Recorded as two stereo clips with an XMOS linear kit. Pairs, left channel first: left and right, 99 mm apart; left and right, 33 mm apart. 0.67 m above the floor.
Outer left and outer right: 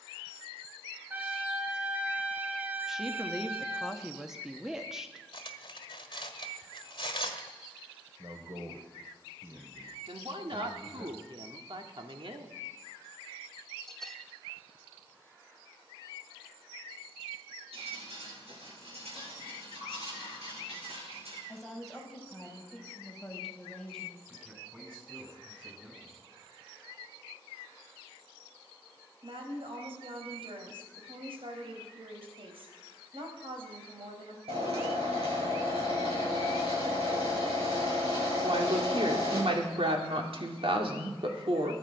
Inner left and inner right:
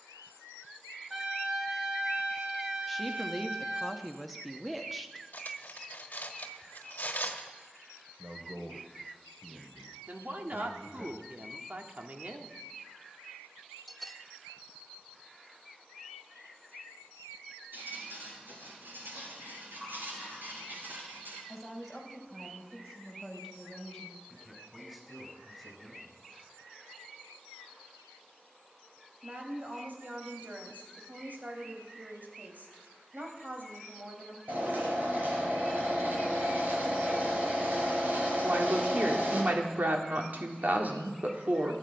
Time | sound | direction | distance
1.1 | a trumpet | 15° right (ahead or behind) | 1.8 m
2.9 | a woman speaking | 5° right (ahead or behind) | 1.1 m
5.3 | cutlery clinking | 55° left (ahead or behind) | 1.3 m
8.2 | a man speaking | 35° right (ahead or behind) | 2 m
10.1 | a woman speaking | 55° right (ahead or behind) | 1.6 m
13.9 | a bell | 5° left (ahead or behind) | 0.7 m
17.7 | dripping | 75° right (ahead or behind) | 9.5 m
21.5 | a woman speaking | centre (ahead or behind) | 3.5 m
24.3 | a man speaking | 10° right (ahead or behind) | 6 m
29.2 | a woman speaking | 60° right (ahead or behind) | 3.5 m
34.5 | a drill | 70° right (ahead or behind) | 7 m
38.4 | a woman speaking | 60° right (ahead or behind) | 2 m